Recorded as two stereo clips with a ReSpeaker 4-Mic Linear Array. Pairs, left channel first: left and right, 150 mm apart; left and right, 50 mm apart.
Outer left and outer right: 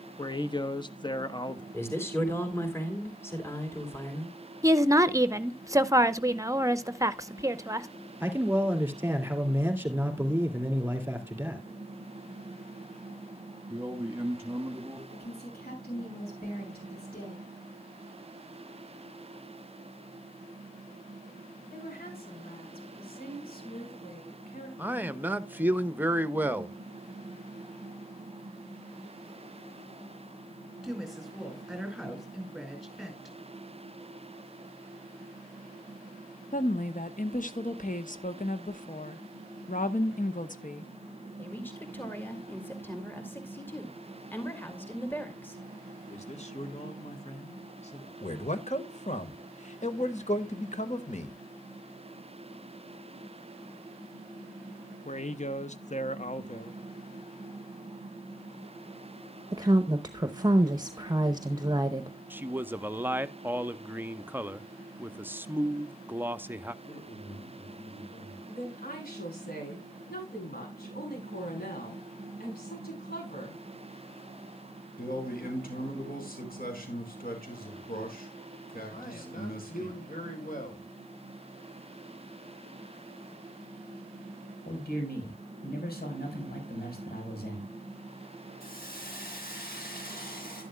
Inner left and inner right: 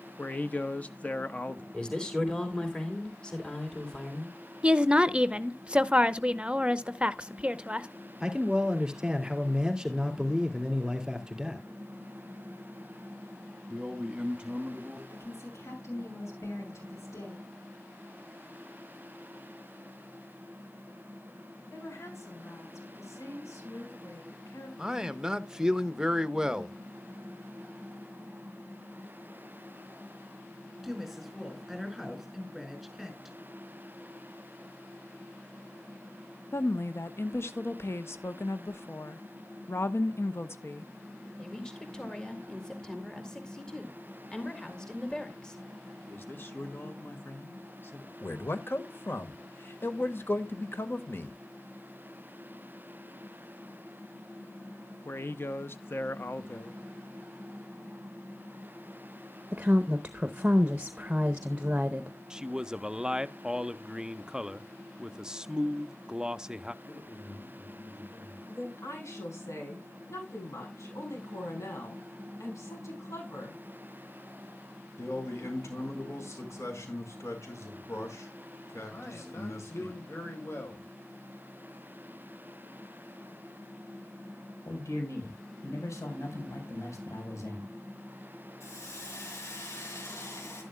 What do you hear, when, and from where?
0.2 s a man speaking: 30° left (ahead or behind), 1.0 m
1.7 s a man speaking: 15° left (ahead or behind), 3 m
4.6 s a woman speaking: 20° right (ahead or behind), 0.8 m
8.2 s a man speaking: 15° right (ahead or behind), 2.5 m
13.7 s a man speaking: 20° right (ahead or behind), 1.5 m
15.1 s a woman speaking: 85° left, 7.5 m
21.7 s a woman speaking: 80° left, 5 m
24.8 s a man speaking: 10° right (ahead or behind), 0.8 m
30.8 s a woman speaking: centre (ahead or behind), 5 m
36.5 s a woman speaking: 60° left (ahead or behind), 1.0 m
41.4 s a woman speaking: 15° left (ahead or behind), 2.5 m
46.1 s a man speaking: 45° left (ahead or behind), 1.6 m
48.2 s a man speaking: 50° left (ahead or behind), 1.4 m
55.0 s a man speaking: 50° left (ahead or behind), 0.8 m
59.5 s a woman speaking: 25° right (ahead or behind), 0.8 m
62.3 s a man speaking: 15° right (ahead or behind), 0.5 m
66.8 s a man speaking: 45° left (ahead or behind), 5.5 m
68.5 s a woman speaking: 85° left, 8.5 m
75.0 s a man speaking: 70° left (ahead or behind), 4.5 m
78.9 s a man speaking: 60° left (ahead or behind), 4 m
84.7 s a man speaking: 85° left, 4.5 m
88.6 s a hiss: 75° left (ahead or behind), 4 m